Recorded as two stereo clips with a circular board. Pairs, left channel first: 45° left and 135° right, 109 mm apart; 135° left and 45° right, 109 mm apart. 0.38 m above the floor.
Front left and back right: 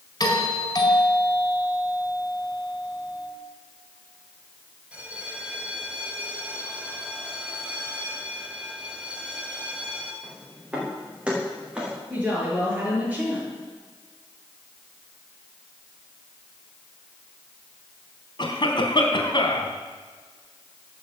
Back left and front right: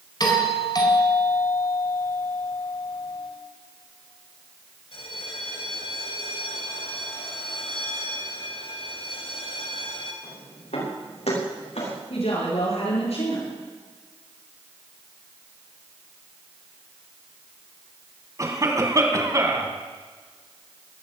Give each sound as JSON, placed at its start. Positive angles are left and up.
{"t": 0.2, "sound": "a doorbell", "azimuth_deg": 90, "distance_m": 4.0}
{"t": 4.9, "sound": "a bell", "azimuth_deg": 150, "distance_m": 2.5}
{"t": 10.2, "sound": "footsteps", "azimuth_deg": 145, "distance_m": 9.5}
{"t": 12.1, "sound": "a woman speaking", "azimuth_deg": 150, "distance_m": 7.5}
{"t": 18.4, "sound": "a cough", "azimuth_deg": 10, "distance_m": 3.5}